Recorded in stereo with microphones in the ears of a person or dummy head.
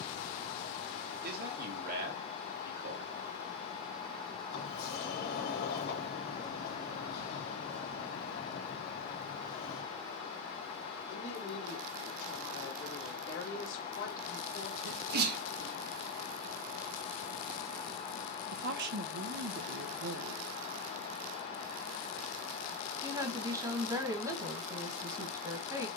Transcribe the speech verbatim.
Isn't you rad? Cool. Areas quite important. Fashion really. You had to be shown very little for this to suit their fate.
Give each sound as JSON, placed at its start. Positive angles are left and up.
{"t": 1.2, "sound": "a man speaking", "side_deg": -55, "distance_m": 2.0}
{"t": 4.5, "sound": "a sliding door", "side_deg": 55, "distance_m": 2.5}
{"t": 11.1, "sound": "a woman speaking", "side_deg": 55, "distance_m": 2.5}
{"t": 14.8, "sound": "a sneeze", "side_deg": -55, "distance_m": 1.8}
{"t": 18.5, "sound": "a woman speaking", "side_deg": -60, "distance_m": 1.0}
{"t": 23.0, "sound": "a woman speaking", "side_deg": -15, "distance_m": 1.4}